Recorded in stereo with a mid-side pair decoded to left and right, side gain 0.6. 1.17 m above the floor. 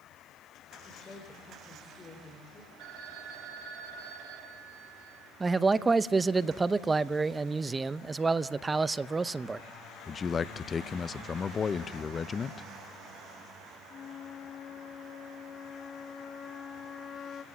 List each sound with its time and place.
0.8 s a woman speaking: 25° left, 5.5 m
2.8 s a phone ringing: 65° right, 5.5 m
5.4 s a man speaking: 25° right, 0.8 m
10.1 s a man speaking: 25° left, 0.7 m
13.9 s a flute: 35° left, 1.2 m